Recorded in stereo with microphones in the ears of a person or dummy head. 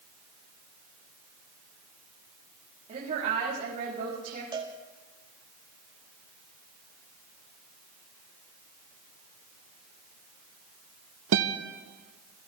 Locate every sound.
2.9 s a woman speaking: 35° right (ahead or behind), 4 m; by 4.4 s 45° right (ahead or behind), 4.5 m
4.5 s a cowbell: 20° right (ahead or behind), 2.0 m
11.3 s a guitar: 65° right (ahead or behind), 1.4 m